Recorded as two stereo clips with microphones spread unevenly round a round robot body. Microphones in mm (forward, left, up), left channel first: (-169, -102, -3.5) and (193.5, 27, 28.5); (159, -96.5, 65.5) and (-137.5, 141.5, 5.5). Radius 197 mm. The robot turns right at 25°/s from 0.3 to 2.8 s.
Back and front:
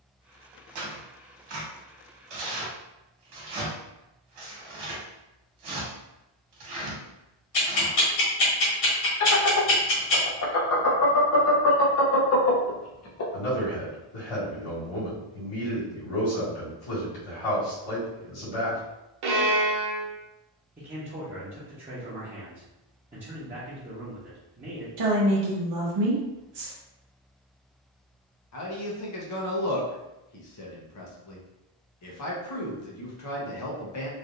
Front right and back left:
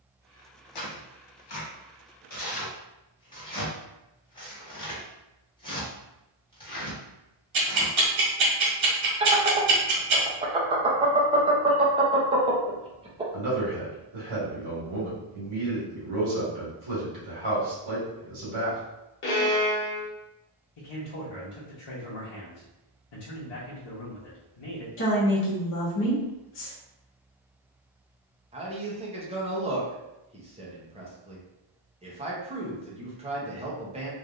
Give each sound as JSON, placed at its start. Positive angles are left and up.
{"t": 0.8, "sound": "tearing paper", "azimuth_deg": -10, "distance_m": 1.4}
{"t": 7.5, "sound": "ticking", "azimuth_deg": 160, "distance_m": 1.6}
{"t": 9.2, "sound": "laughter", "azimuth_deg": -165, "distance_m": 0.7}
{"t": 13.3, "sound": "a man speaking", "azimuth_deg": 180, "distance_m": 1.8}
{"t": 19.2, "sound": "a violin", "azimuth_deg": 10, "distance_m": 0.8}
{"t": 20.8, "sound": "a man speaking", "azimuth_deg": -55, "distance_m": 0.9}
{"t": 25.0, "sound": "a woman speaking", "azimuth_deg": 20, "distance_m": 0.7}
{"t": 28.5, "sound": "a man speaking", "azimuth_deg": -160, "distance_m": 0.9}